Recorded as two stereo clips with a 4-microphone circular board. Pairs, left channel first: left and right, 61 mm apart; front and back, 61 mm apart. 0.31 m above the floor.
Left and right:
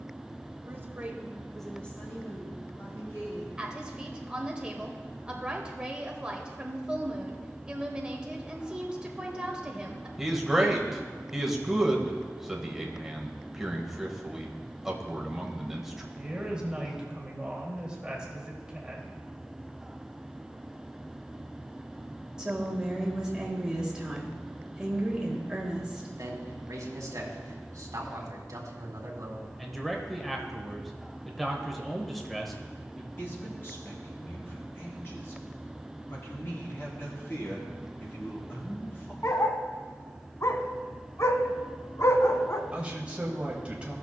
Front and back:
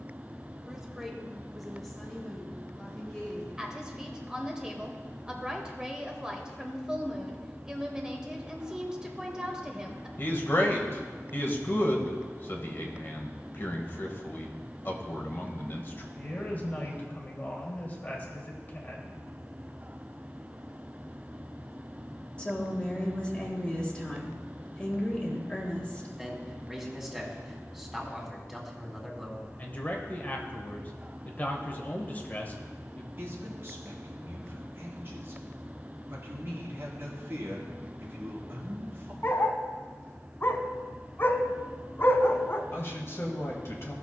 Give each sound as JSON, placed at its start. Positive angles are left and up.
{"t": 0.7, "sound": "a woman speaking", "azimuth_deg": -105, "distance_m": 1.4}
{"t": 3.6, "sound": "a woman speaking", "azimuth_deg": -130, "distance_m": 1.2}
{"t": 10.2, "sound": "a man speaking", "azimuth_deg": -5, "distance_m": 1.2}
{"t": 16.1, "sound": "a woman speaking", "azimuth_deg": -25, "distance_m": 1.5}
{"t": 22.4, "sound": "a woman speaking", "azimuth_deg": -35, "distance_m": 1.5}
{"t": 26.2, "sound": "a man speaking", "azimuth_deg": -95, "distance_m": 1.9}
{"t": 29.6, "sound": "a man speaking", "azimuth_deg": 5, "distance_m": 1.1}
{"t": 33.2, "sound": "a man speaking", "azimuth_deg": 135, "distance_m": 2.5}
{"t": 39.2, "sound": "a dog barking", "azimuth_deg": 55, "distance_m": 0.7}
{"t": 42.7, "sound": "a man speaking", "azimuth_deg": -25, "distance_m": 1.4}